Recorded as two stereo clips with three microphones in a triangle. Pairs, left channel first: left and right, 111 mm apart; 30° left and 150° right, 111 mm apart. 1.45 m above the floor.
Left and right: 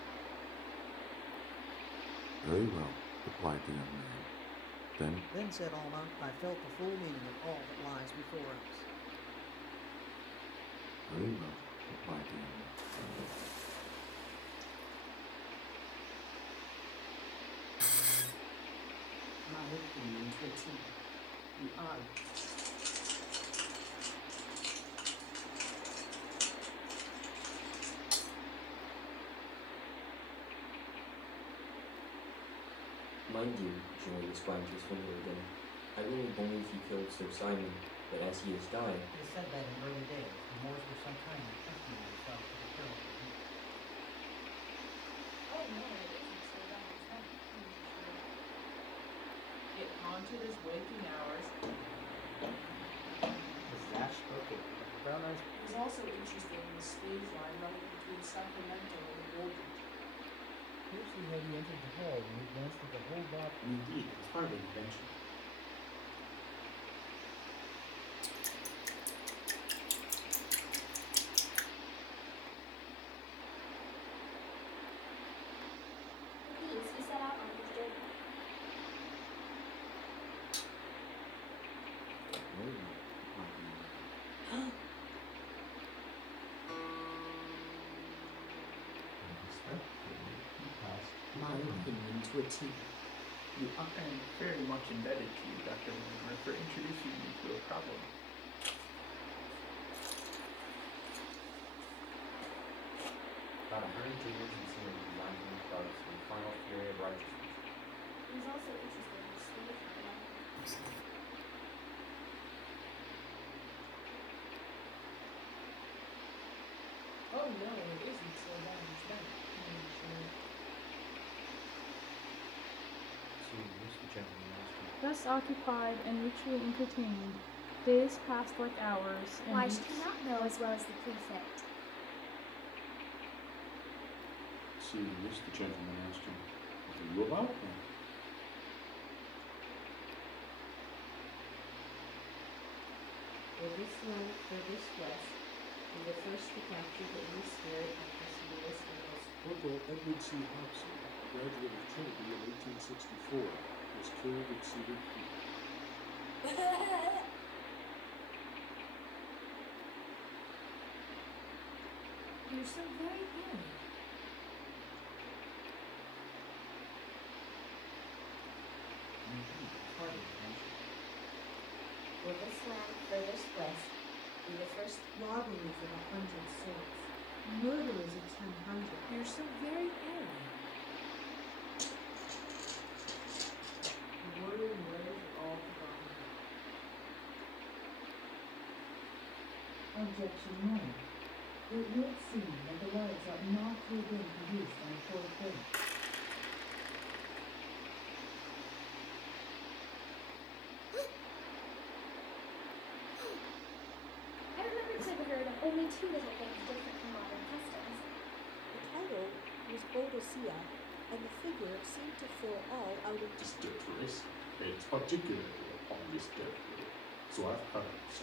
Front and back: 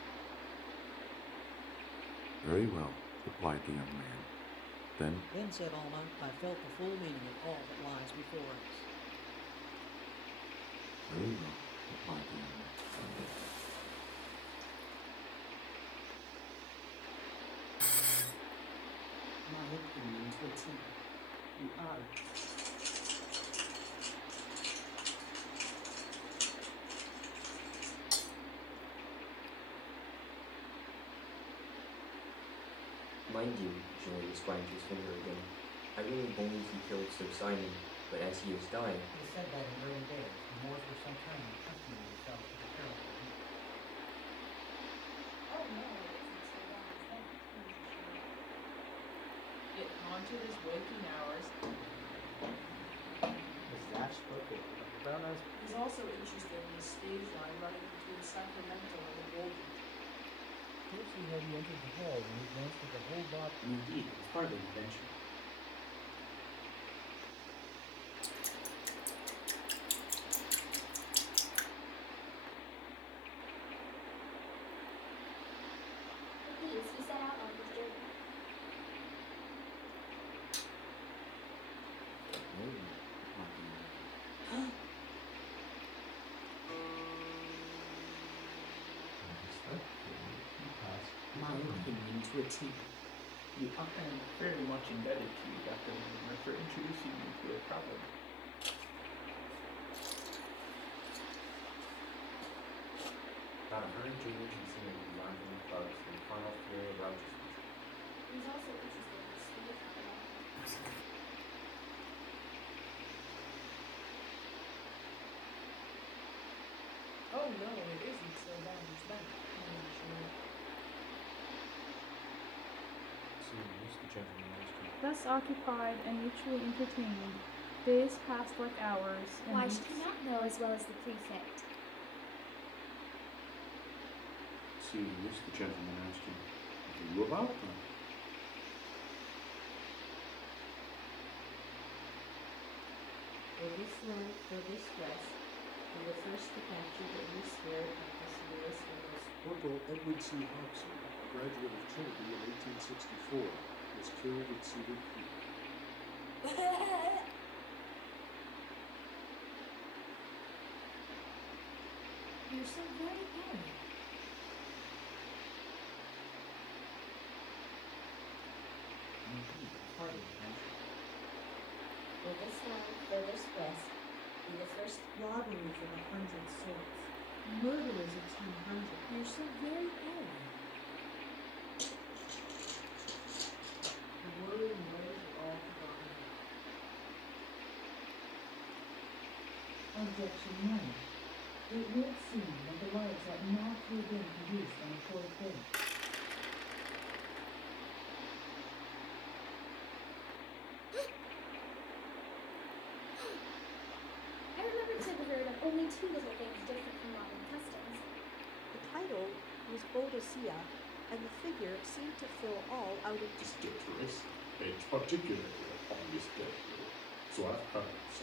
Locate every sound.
2.4 s a man speaking: 45° right, 0.6 m
5.3 s a man speaking: 40° left, 0.7 m
11.1 s a man speaking: 15° right, 5 m
12.8 s a splash: 30° left, 2.5 m
17.8 s a hiss: 30° right, 1.2 m
19.4 s a woman speaking: 10° left, 2.0 m
22.2 s keys jangling: 5° left, 4 m
28.1 s breaking glass: 10° right, 1.2 m
33.3 s a man speaking: 105° left, 2 m
39.1 s a man speaking: 5° right, 3.5 m
45.5 s a woman speaking: straight ahead, 4.5 m
49.8 s a woman speaking: 20° right, 1.6 m
51.6 s footsteps: 90° left, 3 m; by 54.1 s 65° left, 2.5 m
53.7 s a man speaking: 80° left, 1.0 m
55.5 s a woman speaking: 40° left, 4 m
60.9 s a man speaking: 100° right, 0.6 m
63.6 s a man speaking: 45° left, 3.5 m
68.2 s dripping: 40° left, 1.1 m
76.5 s a woman speaking: 5° left, 4.5 m
80.5 s a squeak: 50° left, 3 m
82.5 s a man speaking: 30° left, 0.9 m
84.4 s a gasp: 15° right, 1.4 m
86.7 s a guitar: straight ahead, 4.5 m
89.2 s a man speaking: 10° right, 5.5 m
91.3 s a woman speaking: 40° left, 1.6 m
94.0 s a man speaking: 20° left, 1.8 m
98.6 s a zipper: 25° left, 1.1 m
103.7 s a man speaking: straight ahead, 5 m
108.3 s a woman speaking: 5° right, 4 m
110.6 s whispering: 45° right, 0.6 m
117.3 s a woman speaking: 100° left, 2.5 m
123.4 s a man speaking: 15° right, 1.5 m
125.0 s a woman speaking: 145° left, 0.6 m
129.5 s a woman speaking: 30° left, 1.0 m
134.8 s a man speaking: 100° left, 1.8 m
143.6 s a woman speaking: 40° left, 2 m
149.4 s a man speaking: 90° left, 1.6 m
156.4 s laughter: 55° left, 1.5 m
162.5 s a woman speaking: 25° right, 2 m
169.2 s a man speaking: 20° right, 2 m
172.2 s a woman speaking: 10° right, 5.5 m
175.2 s a woman speaking: 20° right, 3.5 m
179.1 s a woman speaking: 5° right, 1.3 m
181.8 s running footsteps: 35° right, 2 m; by 184.0 s 25° right, 3 m
184.2 s a woman speaking: 15° left, 2.5 m
189.9 s a woman speaking: 15° right, 2 m
195.7 s a rattle: 115° left, 1.1 m
200.9 s a gasp: 115° left, 0.6 m
204.6 s a woman speaking: 10° left, 4 m
208.7 s a woman speaking: 50° right, 0.7 m
213.4 s a man speaking: 40° left, 3.5 m